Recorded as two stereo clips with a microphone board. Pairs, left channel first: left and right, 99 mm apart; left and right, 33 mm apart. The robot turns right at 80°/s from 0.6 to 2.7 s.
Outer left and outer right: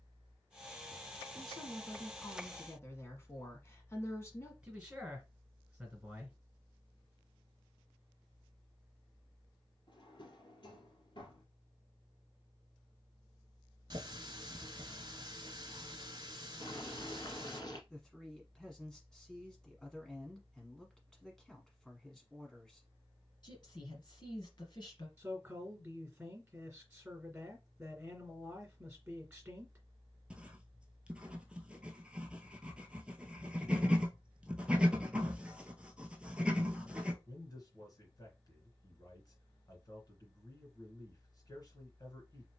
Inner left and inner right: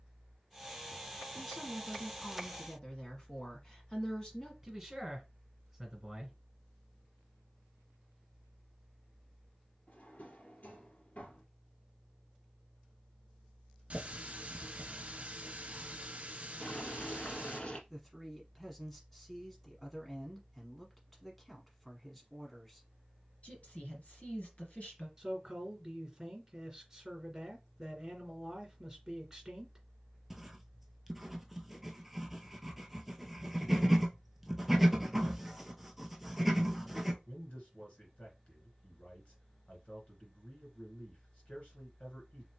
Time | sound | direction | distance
1.4 | a woman speaking | 5° right (ahead or behind) | 1.6 m
4.6 | a man speaking | 10° right (ahead or behind) | 2 m
9.9 | a drawer | 55° left (ahead or behind) | 1.6 m
13.9 | a running tap | 50° right (ahead or behind) | 1.4 m
16.6 | boiling | 45° left (ahead or behind) | 1.1 m
17.9 | a man speaking | 5° left (ahead or behind) | 1.1 m
23.4 | a woman speaking | 50° left (ahead or behind) | 2.5 m
25.2 | a man speaking | 20° right (ahead or behind) | 2 m
30.3 | writing | 10° right (ahead or behind) | 0.7 m
37.3 | a man speaking | 40° left (ahead or behind) | 2.5 m